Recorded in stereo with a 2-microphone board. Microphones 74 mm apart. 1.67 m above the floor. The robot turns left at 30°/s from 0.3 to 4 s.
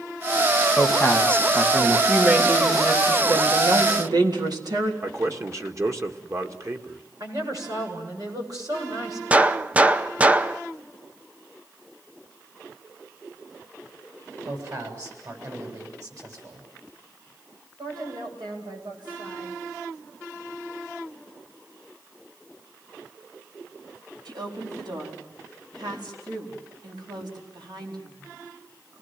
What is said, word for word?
You may even have to spend the night in dangerous territory. I questioned Sir Joseph about his papers. I never saw one, and they look so nice. Both halves are eminently successful. Thornton knelt down by Buck's side. She opened the door, passed through, and closed it behind her.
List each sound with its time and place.
0.8 s a man speaking: 35° left, 2 m; by 2.0 s straight ahead, 2 m
2.1 s a woman speaking: 10° right, 3.5 m; by 4.9 s 70° right, 3.5 m
5.0 s a man speaking: 45° right (ahead or behind), 1.8 m
7.2 s a woman speaking: 55° right (ahead or behind), 8 m
9.3 s a gunshot: 20° right (ahead or behind), 0.6 m
14.5 s a man speaking: 50° right (ahead or behind), 7 m
17.8 s a woman speaking: 80° right, 8.5 m
24.2 s a woman speaking: 85° right, 5 m